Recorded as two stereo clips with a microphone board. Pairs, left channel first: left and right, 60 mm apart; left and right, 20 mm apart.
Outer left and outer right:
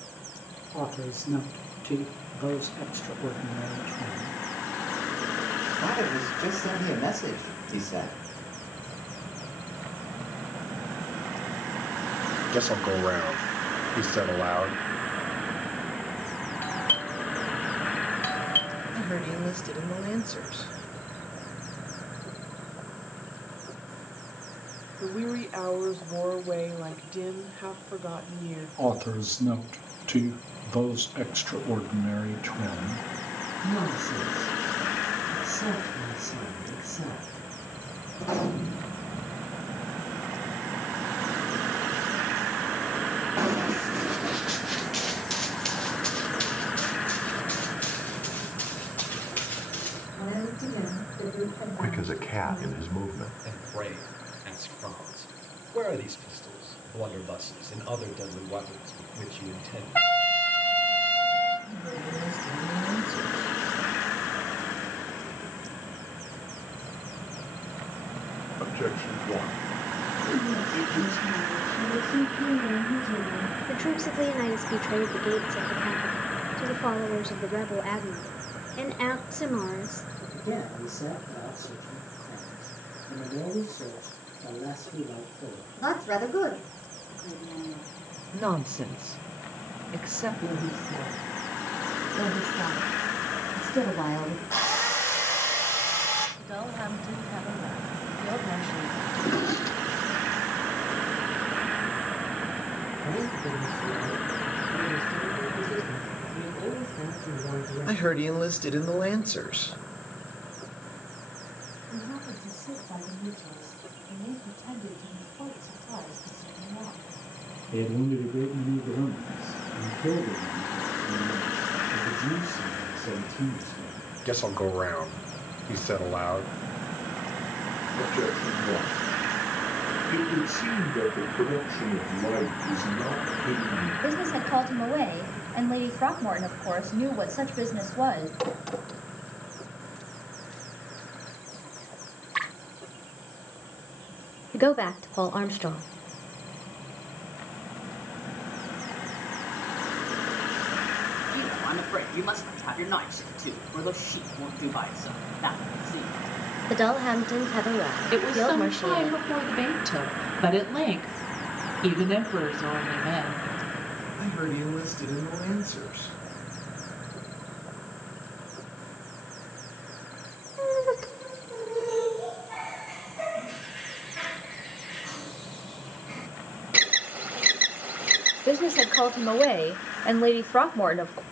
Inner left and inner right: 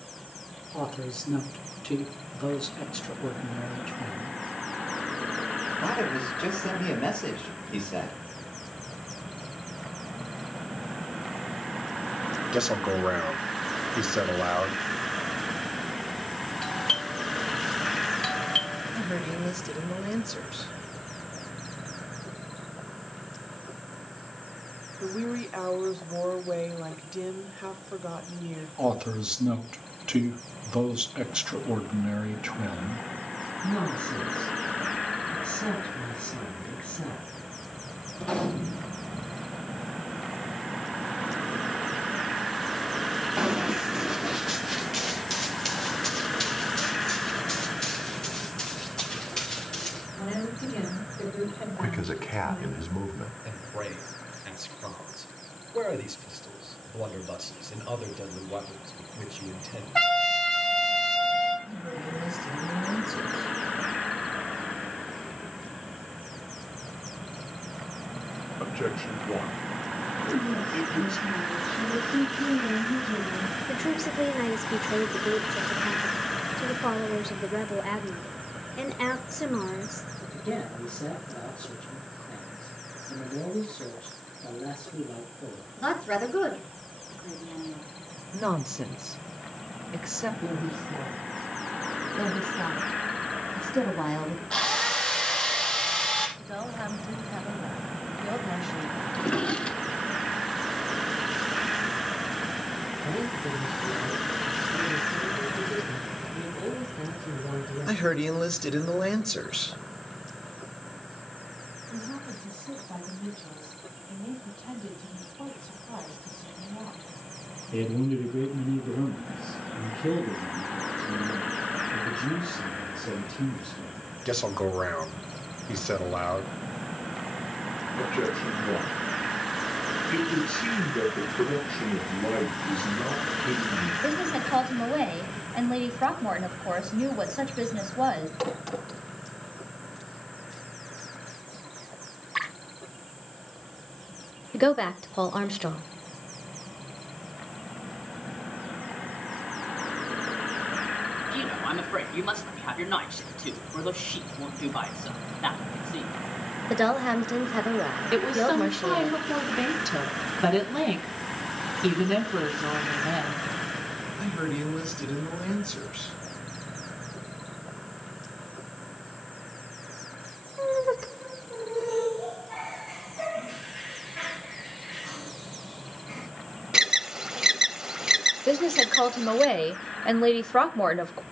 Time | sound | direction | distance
0.7 | a man speaking | 40° left (ahead or behind) | 3 m
5.8 | a man speaking | 65° left (ahead or behind) | 6 m
12.5 | a man speaking | 30° right (ahead or behind) | 1.6 m
16.6 | a doorbell | 40° left (ahead or behind) | 2.5 m
18.9 | a man speaking | 20° left (ahead or behind) | 1.4 m
25.0 | a woman speaking | 25° right (ahead or behind) | 1.2 m
28.8 | a man speaking | 45° right (ahead or behind) | 1.8 m
33.6 | a woman speaking | 75° left (ahead or behind) | 5.5 m
38.1 | a gunshot | 65° left (ahead or behind) | 5 m
43.4 | running footsteps | 50° right (ahead or behind) | 1.5 m
50.1 | a woman speaking | 75° left (ahead or behind) | 7.5 m
51.8 | a man speaking | 25° left (ahead or behind) | 1.7 m
53.4 | a man speaking | 25° right (ahead or behind) | 5 m
60.0 | a trumpet | 35° left (ahead or behind) | 1.9 m
61.7 | a man speaking | 25° right (ahead or behind) | 6 m
68.6 | a man speaking | 40° left (ahead or behind) | 1.4 m
70.2 | a woman speaking | 70° left (ahead or behind) | 8.5 m
73.7 | a woman speaking | 15° left (ahead or behind) | 1.1 m
80.3 | a man speaking | 65° left (ahead or behind) | 6 m
85.8 | a woman speaking | 75° left (ahead or behind) | 4 m
88.3 | a woman speaking | 25° right (ahead or behind) | 0.9 m
90.4 | a woman speaking | 55° left (ahead or behind) | 10 m
92.2 | a woman speaking | 55° left (ahead or behind) | 2 m
94.5 | a drill | 50° left (ahead or behind) | 6.5 m
96.4 | a woman speaking | 15° right (ahead or behind) | 2.5 m
99.1 | a drawer | 75° left (ahead or behind) | 1.2 m
103.0 | a man speaking | 30° left (ahead or behind) | 6 m
107.9 | a man speaking | 25° left (ahead or behind) | 1.5 m
111.9 | a woman speaking | 55° left (ahead or behind) | 9 m
117.7 | a man speaking | 50° left (ahead or behind) | 9 m
124.2 | a man speaking | 30° left (ahead or behind) | 1.6 m
128.0 | a man speaking | 60° left (ahead or behind) | 7.5 m
134.0 | a woman speaking | 45° right (ahead or behind) | 2 m
138.4 | a crack | 5° left (ahead or behind) | 5.5 m
144.5 | a woman speaking | 40° left (ahead or behind) | 1.0 m
151.3 | a man speaking | 65° left (ahead or behind) | 2.5 m
156.7 | a woman speaking | 5° right (ahead or behind) | 1.2 m
158.1 | a woman speaking | 10° right (ahead or behind) | 3.5 m
164.2 | a man speaking | 40° left (ahead or behind) | 3.5 m
170.6 | laughter | centre (ahead or behind) | 1.2 m
176.7 | an alarm | 30° right (ahead or behind) | 0.9 m
178.5 | a woman speaking | 35° left (ahead or behind) | 1.1 m